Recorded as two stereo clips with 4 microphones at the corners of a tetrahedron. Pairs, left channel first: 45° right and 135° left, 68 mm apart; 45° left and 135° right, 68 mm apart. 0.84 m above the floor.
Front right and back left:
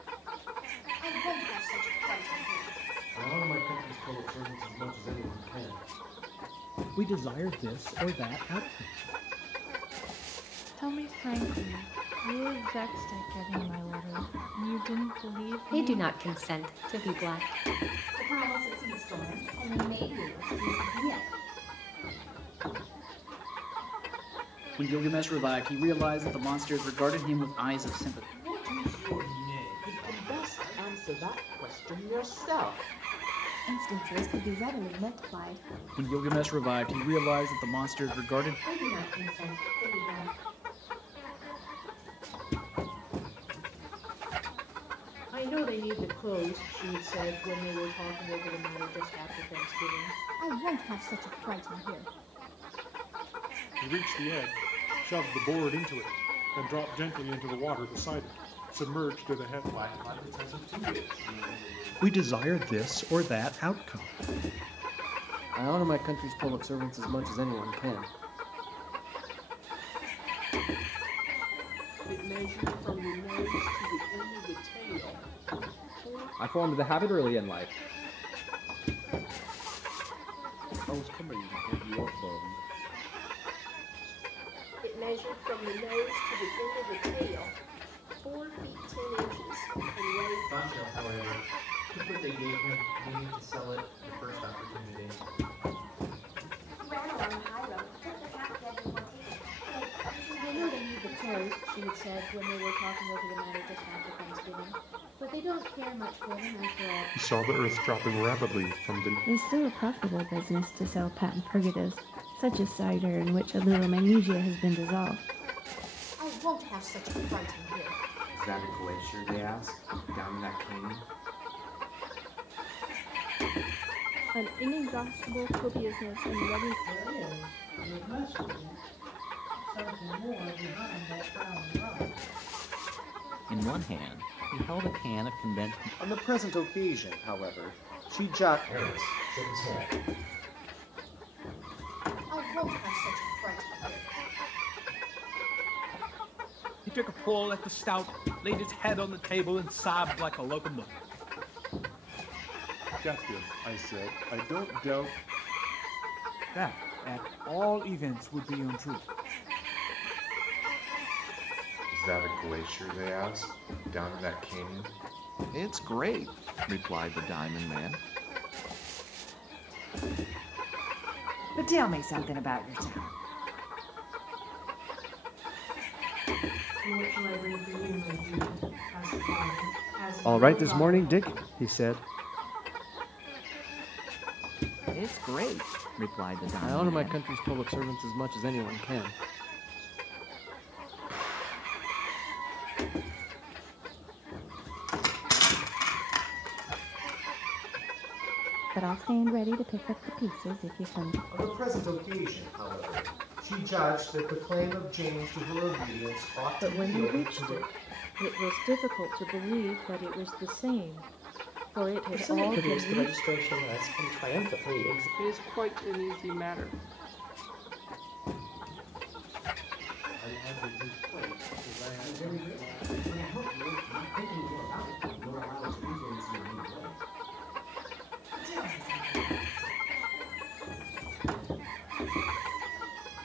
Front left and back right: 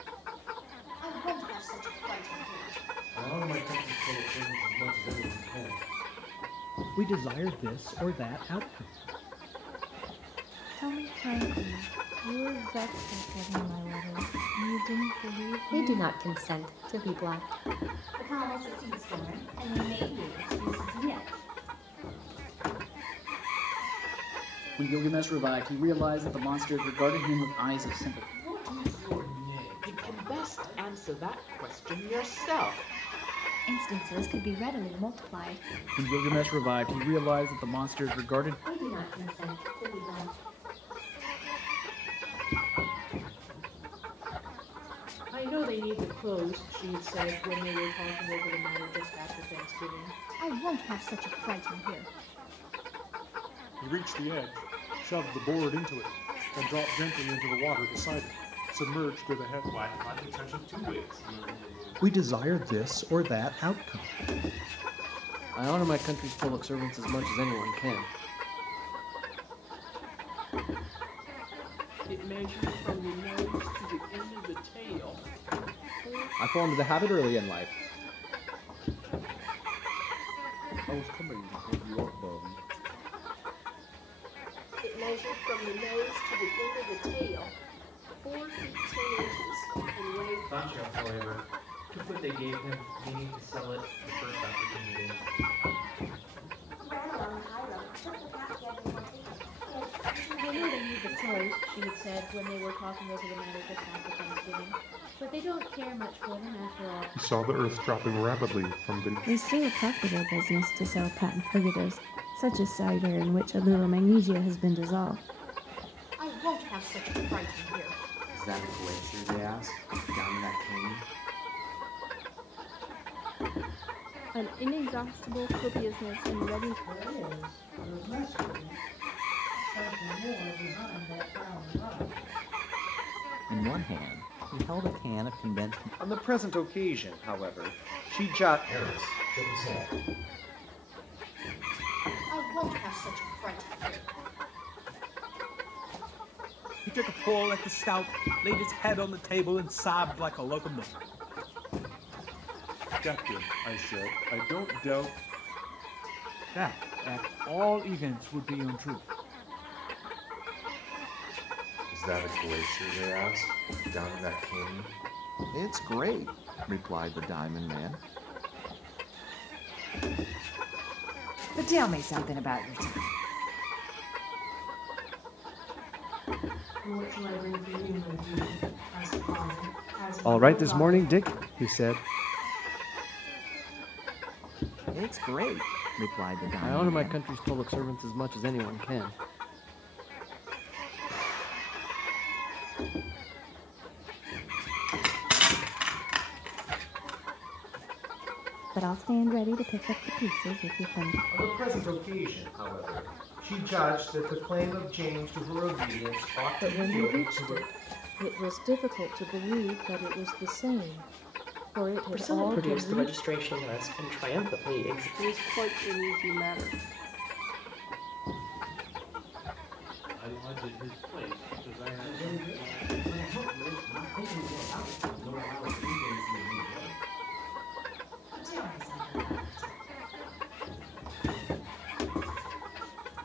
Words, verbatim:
I won't have such frightened things. I honor my Technicolor presence as much as anyone can. We desire this or that outfit. Tell me frankly, you were vexed at getting my letter, and you didn't believe me? We do not consent to be black. The promise of Sea Storm only made you exclusive to him. When Gilgamesh revived, he realized that the monsters regarded him with eyes of sympathy. What is your name? You can best answer that question yourself. Instances could be readily multiplied. When Gilgamesh revived, he realized that the monsters regarded... I do not consent to be black. I know they need the clothes, she had said when they were talking over the matter just after Thanksgiving. I won't have such a fright in here. He reached the edge, shoved the board into it, and dropped gently into the water beside it, submerged to the head. Why divide the treasure two ways? We desire this or that outcome. I honor my country's public servants as much as anyone can. It measures from the nose to the end of the tail. Four. I formed the habit early in life. I was coming to head you off, Bobby. It measured from the nose to the end of the tail, four feet ten inches, and weighed... Bancho, however, took what they gave him, meaning to sell it the first opportunity. Ran along the high road, took the path dead before taking. I know they need the clothes, she had said when they were talking over the matter just after Thanksgiving, but they don't care much for them after all. We saw the earth dropping rapidly from beneath. It is still a profitable business to sell patent purgatives, such as cider in which a little magnesia has been dissolved. I won't have such a fright in here. Is that a glacier, they asked, down in that canyon? An inexhaustible copiousness and ready... There is, there must be, something more behind that frowning rock. In one hand, he held a can of condensed... On the present occasion, however, she just... Eris shook his head. I won't have such a fright in here. He took a pull at the stout, laid his head on the table, and sobbed like a locomotive. Captain, I said, I don't doubt... that, at all events, would be untrue. Is that a glacier, they asked, down in that canyon? It's great, replied the Diamond Man. But tell me something about yourself. And what shall I bring for you, my beauty? Asked the father. As all right this morning, Dick, he said. It's great, replied the Diamond Man. I honor my country's public servants as much as anyone can. But I'll stand ready to pick up the pieces if you come to... On the present occasion, however, she judged that the claim of James to her obedience ought but to yield... But when they reached it, it was difficult to believe that it was the same, for it had Priscilla all produced the registration list and triumphantly... Ex it is quite an easy matter. I lodge at his place because I have I'm very grateful, but when I help you, not thinking more about it, nor allow it to influence you in any way. But tell me something about yourself.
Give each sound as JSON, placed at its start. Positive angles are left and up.
{"t": 1.0, "sound": "a woman speaking", "azimuth_deg": 30, "distance_m": 6.0}
{"t": 3.1, "sound": "a man speaking", "azimuth_deg": 5, "distance_m": 7.0}
{"t": 7.0, "sound": "a man speaking", "azimuth_deg": -15, "distance_m": 0.9}
{"t": 10.8, "sound": "a woman speaking", "azimuth_deg": -120, "distance_m": 1.4}
{"t": 15.7, "sound": "a woman speaking", "azimuth_deg": -135, "distance_m": 1.5}
{"t": 18.2, "sound": "a woman speaking", "azimuth_deg": 165, "distance_m": 6.5}
{"t": 24.8, "sound": "a man speaking", "azimuth_deg": -145, "distance_m": 1.5}
{"t": 28.3, "sound": "a man speaking", "azimuth_deg": -130, "distance_m": 6.0}
{"t": 29.9, "sound": "a woman speaking", "azimuth_deg": 140, "distance_m": 2.0}
{"t": 33.7, "sound": "a woman speaking", "azimuth_deg": 130, "distance_m": 2.0}
{"t": 36.0, "sound": "a man speaking", "azimuth_deg": -150, "distance_m": 0.6}
{"t": 38.7, "sound": "a woman speaking", "azimuth_deg": 80, "distance_m": 4.5}
{"t": 45.3, "sound": "a woman speaking", "azimuth_deg": -90, "distance_m": 2.5}
{"t": 50.4, "sound": "a woman speaking", "azimuth_deg": 135, "distance_m": 0.7}
{"t": 53.8, "sound": "a man speaking", "azimuth_deg": 10, "distance_m": 1.6}
{"t": 59.7, "sound": "a man speaking", "azimuth_deg": 135, "distance_m": 5.5}
{"t": 62.0, "sound": "a man speaking", "azimuth_deg": -140, "distance_m": 0.7}
{"t": 65.6, "sound": "a man speaking", "azimuth_deg": 140, "distance_m": 1.2}
{"t": 72.1, "sound": "a woman speaking", "azimuth_deg": -20, "distance_m": 1.8}
{"t": 76.4, "sound": "a man speaking", "azimuth_deg": -5, "distance_m": 0.7}
{"t": 80.9, "sound": "a man speaking", "azimuth_deg": -125, "distance_m": 1.4}
{"t": 84.8, "sound": "a woman speaking", "azimuth_deg": 85, "distance_m": 2.5}
{"t": 90.5, "sound": "a man speaking", "azimuth_deg": 180, "distance_m": 8.5}
{"t": 96.8, "sound": "a woman speaking", "azimuth_deg": 10, "distance_m": 6.5}
{"t": 100.4, "sound": "a woman speaking", "azimuth_deg": 160, "distance_m": 2.0}
{"t": 107.2, "sound": "a man speaking", "azimuth_deg": -120, "distance_m": 1.0}
{"t": 109.3, "sound": "a woman speaking", "azimuth_deg": -165, "distance_m": 0.6}
{"t": 116.2, "sound": "a woman speaking", "azimuth_deg": 160, "distance_m": 2.5}
{"t": 118.3, "sound": "a man speaking", "azimuth_deg": -100, "distance_m": 3.0}
{"t": 124.3, "sound": "a woman speaking", "azimuth_deg": 95, "distance_m": 0.7}
{"t": 126.8, "sound": "a man speaking", "azimuth_deg": 65, "distance_m": 10.0}
{"t": 133.5, "sound": "a man speaking", "azimuth_deg": -115, "distance_m": 0.6}
{"t": 136.0, "sound": "a man speaking", "azimuth_deg": -25, "distance_m": 1.0}
{"t": 138.7, "sound": "a man speaking", "azimuth_deg": 110, "distance_m": 7.5}
{"t": 142.3, "sound": "a woman speaking", "azimuth_deg": 125, "distance_m": 4.0}
{"t": 146.9, "sound": "a man speaking", "azimuth_deg": 10, "distance_m": 0.7}
{"t": 153.0, "sound": "a man speaking", "azimuth_deg": 95, "distance_m": 1.2}
{"t": 156.6, "sound": "a man speaking", "azimuth_deg": -80, "distance_m": 0.8}
{"t": 161.9, "sound": "a man speaking", "azimuth_deg": -155, "distance_m": 3.0}
{"t": 165.5, "sound": "a man speaking", "azimuth_deg": -145, "distance_m": 0.7}
{"t": 171.6, "sound": "a woman speaking", "azimuth_deg": 0, "distance_m": 1.2}
{"t": 176.8, "sound": "a woman speaking", "azimuth_deg": 75, "distance_m": 8.0}
{"t": 180.2, "sound": "a man speaking", "azimuth_deg": -5, "distance_m": 0.6}
{"t": 184.9, "sound": "a man speaking", "azimuth_deg": -100, "distance_m": 0.5}
{"t": 186.6, "sound": "a man speaking", "azimuth_deg": 80, "distance_m": 0.6}
{"t": 191.1, "sound": "an explosion", "azimuth_deg": 65, "distance_m": 8.5}
{"t": 194.9, "sound": "crushing", "azimuth_deg": -65, "distance_m": 2.5}
{"t": 198.8, "sound": "a woman speaking", "azimuth_deg": 80, "distance_m": 0.6}
{"t": 201.3, "sound": "a man speaking", "azimuth_deg": 165, "distance_m": 8.5}
{"t": 206.6, "sound": "a woman speaking", "azimuth_deg": -160, "distance_m": 1.1}
{"t": 212.1, "sound": "a woman speaking", "azimuth_deg": -40, "distance_m": 2.5}
{"t": 215.2, "sound": "a woman speaking", "azimuth_deg": 50, "distance_m": 1.7}
{"t": 220.2, "sound": "a man speaking", "azimuth_deg": -40, "distance_m": 4.0}
{"t": 222.0, "sound": "a man speaking", "azimuth_deg": -10, "distance_m": 7.5}
{"t": 228.3, "sound": "a woman speaking", "azimuth_deg": 80, "distance_m": 9.5}